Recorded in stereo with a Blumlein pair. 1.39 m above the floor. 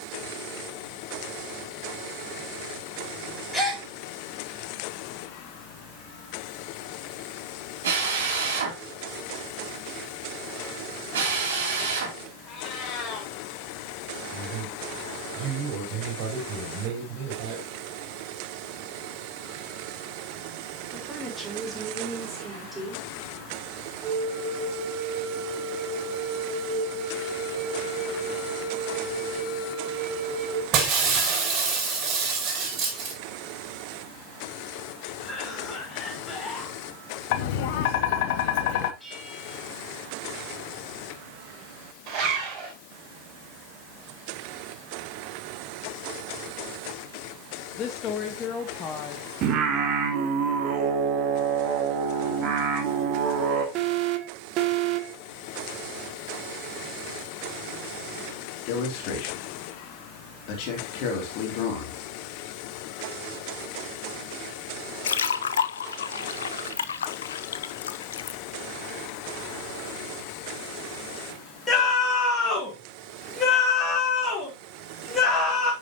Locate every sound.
3.5 s a gasp: straight ahead, 3.5 m
7.8 s a drill: 60° right, 3.5 m
12.5 s a cat meowing: 30° left, 3.5 m
14.3 s a man speaking: 45° right, 4.5 m
20.9 s a woman speaking: 10° right, 4 m
24.0 s a flute: 25° right, 5 m
30.7 s breaking glass: 35° right, 5.5 m
35.2 s a cough: 15° left, 5 m
37.3 s tapping: 50° left, 1.2 m
39.0 s a bell: straight ahead, 2 m
42.1 s a zipper: 40° right, 4.5 m
47.8 s a woman speaking: 30° left, 1.1 m
49.4 s singing: 35° right, 2 m
53.8 s an alarm: 40° right, 1.1 m
58.7 s a man speaking: 40° left, 3 m
65.1 s a splash: 65° left, 0.5 m
71.7 s a scream: 15° left, 3.5 m